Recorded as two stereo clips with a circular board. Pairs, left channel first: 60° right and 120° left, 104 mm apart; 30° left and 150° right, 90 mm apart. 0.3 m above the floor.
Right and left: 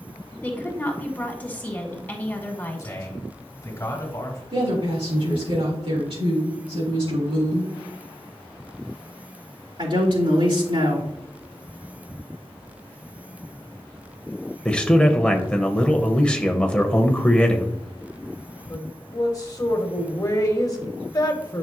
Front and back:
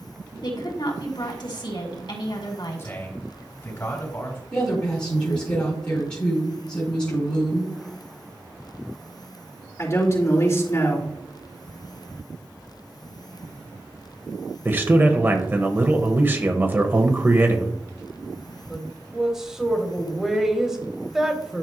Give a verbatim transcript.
They could not be brought to see it any other light. Dang. The God of our... The other passengers get off there too, said Mister Bloom. I don't in the least know. They stood at length in a little Elysium of their own creating. But what sort of a way is that for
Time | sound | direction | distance
0.4 | a woman speaking | 10° left | 2 m
2.8 | a man speaking | 20° right | 1.9 m
4.5 | a woman speaking | 105° left | 3.5 m
9.8 | a man speaking | 90° left | 3.5 m
14.7 | a man speaking | 125° right | 0.9 m
18.7 | a woman speaking | 70° right | 1.5 m